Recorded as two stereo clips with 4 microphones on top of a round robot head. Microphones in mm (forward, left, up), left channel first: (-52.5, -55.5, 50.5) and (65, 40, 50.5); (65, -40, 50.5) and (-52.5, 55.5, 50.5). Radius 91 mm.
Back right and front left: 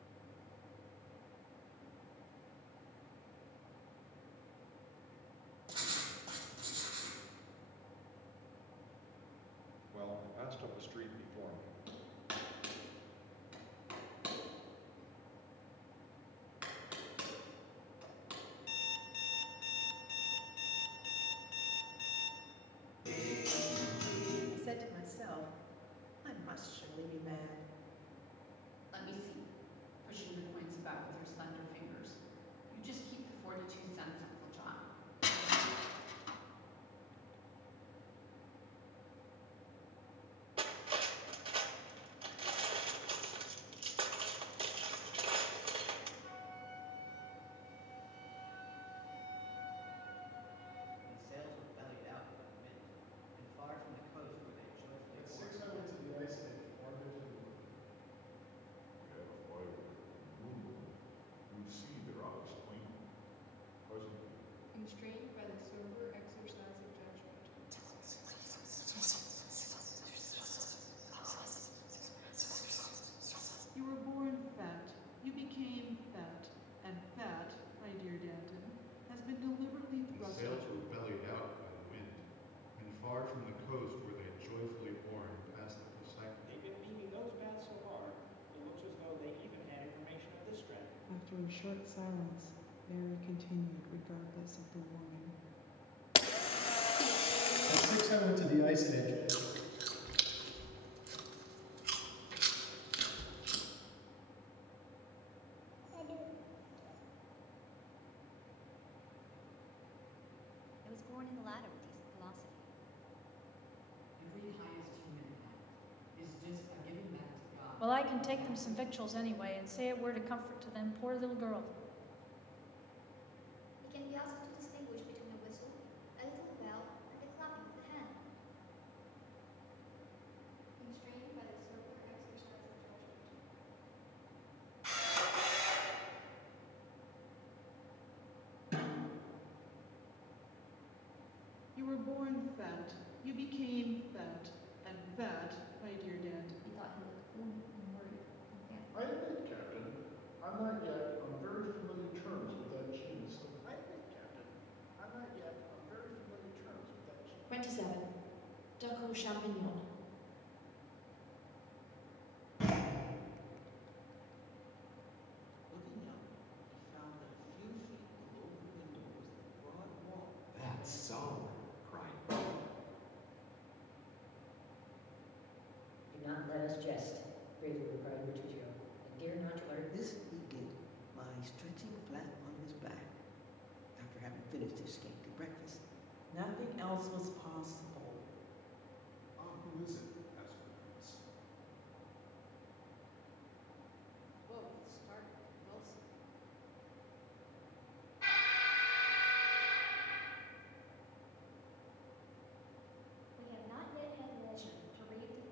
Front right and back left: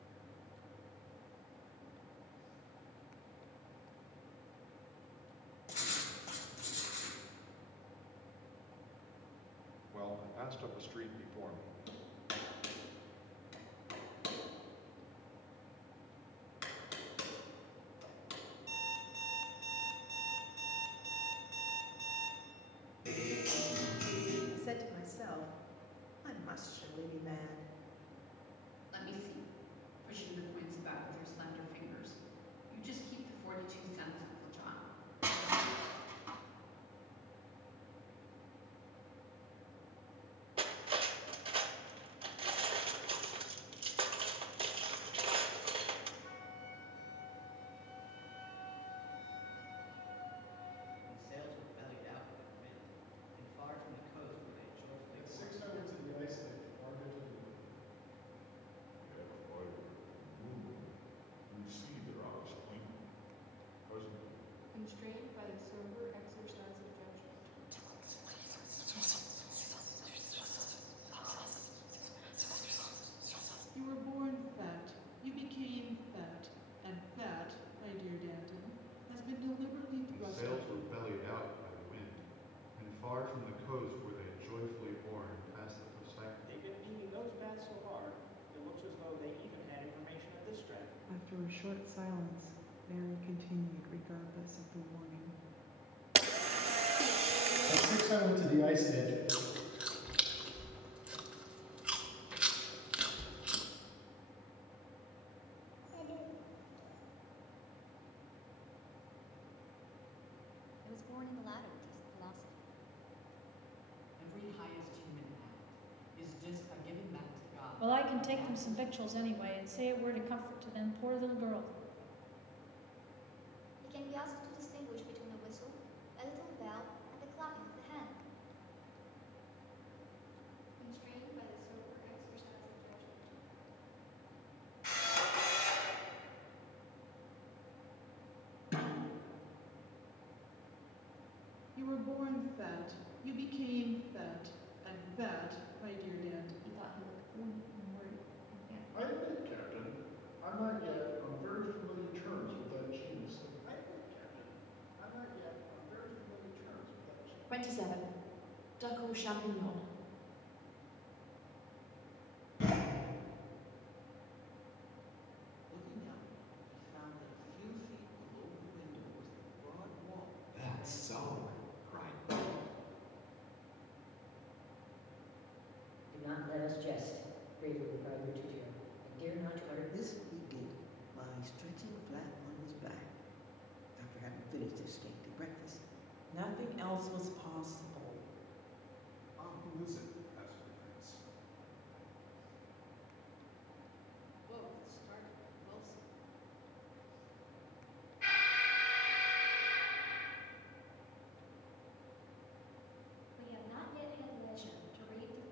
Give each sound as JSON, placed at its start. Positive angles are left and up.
{"t": 5.7, "sound": "writing", "azimuth_deg": -10, "distance_m": 1.6}
{"t": 9.9, "sound": "a man speaking", "azimuth_deg": 60, "distance_m": 1.0}
{"t": 11.9, "sound": "hammering", "azimuth_deg": -40, "distance_m": 1.7}
{"t": 18.7, "sound": "an alarm clock", "azimuth_deg": -150, "distance_m": 0.8}
{"t": 23.1, "sound": "a guitar", "azimuth_deg": -75, "distance_m": 2.5}
{"t": 24.5, "sound": "a woman speaking", "azimuth_deg": 15, "distance_m": 1.6}
{"t": 28.9, "sound": "a woman speaking", "azimuth_deg": -70, "distance_m": 3.0}
{"t": 35.2, "sound": "crushing", "azimuth_deg": -145, "distance_m": 0.6}
{"t": 40.6, "sound": "cutlery clinking", "azimuth_deg": 90, "distance_m": 0.5}
{"t": 46.2, "sound": "a flute", "azimuth_deg": -50, "distance_m": 3.5}
{"t": 51.1, "sound": "a man speaking", "azimuth_deg": -30, "distance_m": 3.0}
{"t": 55.2, "sound": "a man speaking", "azimuth_deg": -30, "distance_m": 3.0}
{"t": 59.0, "sound": "a man speaking", "azimuth_deg": -70, "distance_m": 2.0}
{"t": 64.7, "sound": "a woman speaking", "azimuth_deg": -150, "distance_m": 1.5}
{"t": 67.7, "sound": "whispering", "azimuth_deg": 80, "distance_m": 0.7}
{"t": 73.8, "sound": "a woman speaking", "azimuth_deg": 110, "distance_m": 1.2}
{"t": 80.1, "sound": "a man speaking", "azimuth_deg": -140, "distance_m": 2.5}
{"t": 86.4, "sound": "a man speaking", "azimuth_deg": 80, "distance_m": 1.5}
{"t": 91.1, "sound": "a woman speaking", "azimuth_deg": -150, "distance_m": 0.7}
{"t": 96.2, "sound": "a camera shutter", "azimuth_deg": 175, "distance_m": 0.6}
{"t": 97.7, "sound": "a man speaking", "azimuth_deg": -140, "distance_m": 2.0}
{"t": 99.3, "sound": "chewing", "azimuth_deg": 60, "distance_m": 0.8}
{"t": 105.7, "sound": "a child speaking", "azimuth_deg": -50, "distance_m": 1.0}
{"t": 110.8, "sound": "a woman speaking", "azimuth_deg": -60, "distance_m": 0.7}
{"t": 114.2, "sound": "a man speaking", "azimuth_deg": 50, "distance_m": 1.8}
{"t": 117.8, "sound": "a woman speaking", "azimuth_deg": 135, "distance_m": 0.9}
{"t": 123.8, "sound": "a woman speaking", "azimuth_deg": -130, "distance_m": 1.9}
{"t": 130.8, "sound": "a woman speaking", "azimuth_deg": -25, "distance_m": 3.5}
{"t": 134.8, "sound": "a camera shutter", "azimuth_deg": -15, "distance_m": 3.5}
{"t": 138.7, "sound": "a snare drum", "azimuth_deg": -5, "distance_m": 3.0}
{"t": 141.8, "sound": "a woman speaking", "azimuth_deg": 105, "distance_m": 1.2}
{"t": 146.6, "sound": "a woman speaking", "azimuth_deg": 180, "distance_m": 1.4}
{"t": 148.9, "sound": "a man speaking", "azimuth_deg": -70, "distance_m": 2.5}
{"t": 153.6, "sound": "a man speaking", "azimuth_deg": -50, "distance_m": 2.5}
{"t": 157.5, "sound": "a woman speaking", "azimuth_deg": -115, "distance_m": 1.7}
{"t": 162.6, "sound": "a door slam", "azimuth_deg": -50, "distance_m": 2.5}
{"t": 165.7, "sound": "a woman speaking", "azimuth_deg": -95, "distance_m": 1.9}
{"t": 170.5, "sound": "a man speaking", "azimuth_deg": -70, "distance_m": 2.0}
{"t": 172.3, "sound": "a door slam", "azimuth_deg": -35, "distance_m": 4.0}
{"t": 176.1, "sound": "a man speaking", "azimuth_deg": -90, "distance_m": 2.5}
{"t": 179.9, "sound": "a man speaking", "azimuth_deg": -55, "distance_m": 1.3}
{"t": 186.3, "sound": "a woman speaking", "azimuth_deg": 90, "distance_m": 1.5}
{"t": 189.4, "sound": "a man speaking", "azimuth_deg": -100, "distance_m": 1.3}
{"t": 194.4, "sound": "a woman speaking", "azimuth_deg": -70, "distance_m": 1.8}
{"t": 198.2, "sound": "an alarm", "azimuth_deg": -70, "distance_m": 3.0}
{"t": 203.4, "sound": "a woman speaking", "azimuth_deg": -30, "distance_m": 2.5}